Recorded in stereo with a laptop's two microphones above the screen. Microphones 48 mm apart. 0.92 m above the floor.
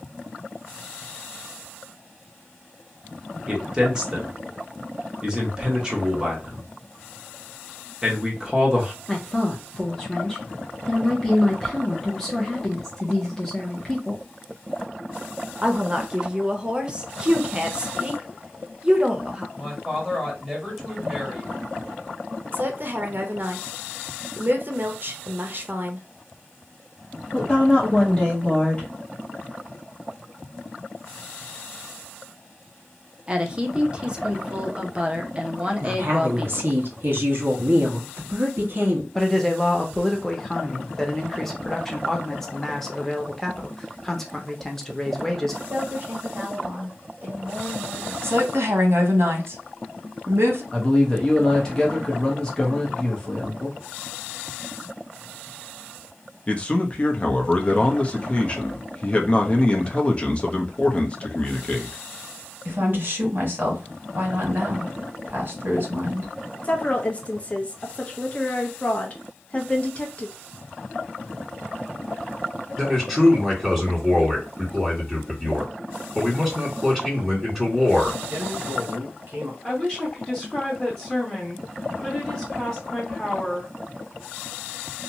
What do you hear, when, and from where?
3.5 s a man speaking: 20° right (ahead or behind), 1.3 m
9.1 s a woman speaking: 10° left (ahead or behind), 0.7 m
15.6 s a woman speaking: 20° right (ahead or behind), 0.5 m
19.6 s a woman speaking: 5° right (ahead or behind), 1.7 m
22.5 s a woman speaking: 50° right (ahead or behind), 0.6 m
27.3 s a woman speaking: 20° left (ahead or behind), 1.0 m
33.3 s a woman speaking: 25° right (ahead or behind), 0.7 m
35.8 s a woman speaking: 55° right (ahead or behind), 1.3 m
39.1 s a man speaking: 5° left (ahead or behind), 0.5 m
45.6 s a woman speaking: 45° right (ahead or behind), 1.1 m
48.2 s a woman speaking: 65° right (ahead or behind), 1.0 m
50.7 s a man speaking: 15° left (ahead or behind), 1.0 m
56.5 s a man speaking: 25° left (ahead or behind), 0.8 m
62.6 s a woman speaking: 50° right (ahead or behind), 1.5 m
66.6 s a woman speaking: 30° left (ahead or behind), 0.8 m
72.8 s a man speaking: 5° left (ahead or behind), 1.7 m
78.3 s a man speaking: 45° right (ahead or behind), 1.2 m
79.6 s a woman speaking: 10° left (ahead or behind), 0.8 m